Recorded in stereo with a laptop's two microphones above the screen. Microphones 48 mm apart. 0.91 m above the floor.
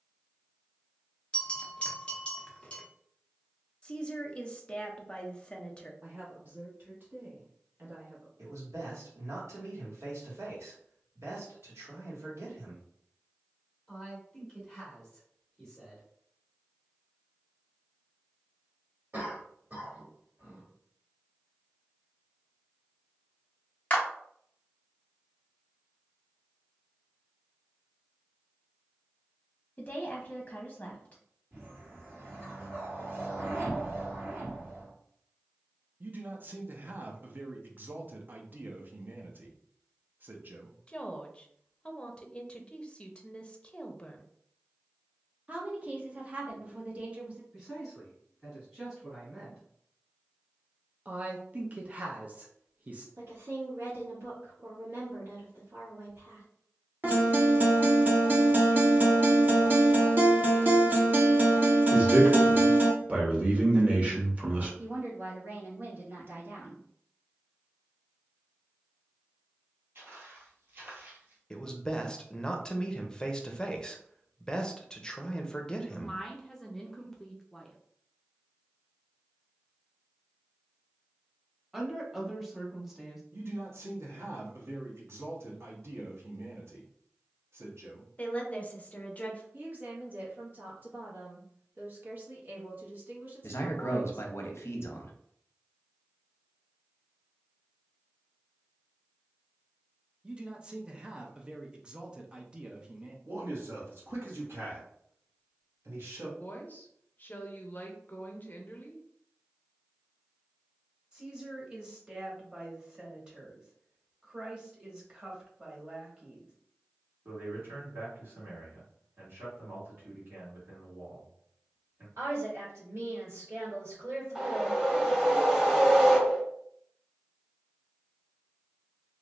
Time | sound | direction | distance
1.3 | a bell | 25° left (ahead or behind) | 0.6 m
3.8 | a woman speaking | 20° left (ahead or behind) | 0.5 m
6.0 | a woman speaking | 50° right (ahead or behind) | 1.4 m
8.4 | a man speaking | 75° right (ahead or behind) | 1.8 m
13.9 | a man speaking | 5° left (ahead or behind) | 1.2 m
19.1 | a cough | 40° right (ahead or behind) | 1.9 m
23.9 | a clap | 30° left (ahead or behind) | 0.7 m
29.8 | a woman speaking | 30° left (ahead or behind) | 0.7 m
31.5 | a whoosh | 45° right (ahead or behind) | 1.8 m
36.0 | a man speaking | 40° right (ahead or behind) | 0.7 m
40.9 | a woman speaking | 25° left (ahead or behind) | 0.6 m
45.5 | a woman speaking | 30° right (ahead or behind) | 0.9 m
47.5 | a man speaking | 20° right (ahead or behind) | 1.5 m
51.0 | a man speaking | 35° right (ahead or behind) | 0.5 m
53.2 | a woman speaking | 55° right (ahead or behind) | 1.8 m
57.0 | a guitar | 40° right (ahead or behind) | 0.9 m
61.9 | a man speaking | 30° right (ahead or behind) | 1.4 m
64.8 | a woman speaking | 50° right (ahead or behind) | 1.2 m
70.0 | footsteps | 55° right (ahead or behind) | 1.5 m
71.5 | a man speaking | 20° left (ahead or behind) | 0.6 m
75.9 | a woman speaking | 10° left (ahead or behind) | 0.5 m
81.7 | a woman speaking | 5° right (ahead or behind) | 0.7 m
83.3 | a man speaking | 65° right (ahead or behind) | 1.2 m
88.2 | a woman speaking | 30° left (ahead or behind) | 0.7 m
89.5 | a woman speaking | 45° right (ahead or behind) | 1.2 m
93.4 | a man speaking | 65° left (ahead or behind) | 0.7 m
100.2 | a man speaking | 20° right (ahead or behind) | 0.6 m
103.2 | a man speaking | 60° right (ahead or behind) | 1.5 m
106.4 | a woman speaking | 40° left (ahead or behind) | 0.7 m
111.1 | a woman speaking | 20° right (ahead or behind) | 1.7 m
117.2 | a man speaking | 50° right (ahead or behind) | 1.8 m
122.2 | a woman speaking | 80° right | 2.0 m
124.3 | a whoosh | 15° right (ahead or behind) | 1.3 m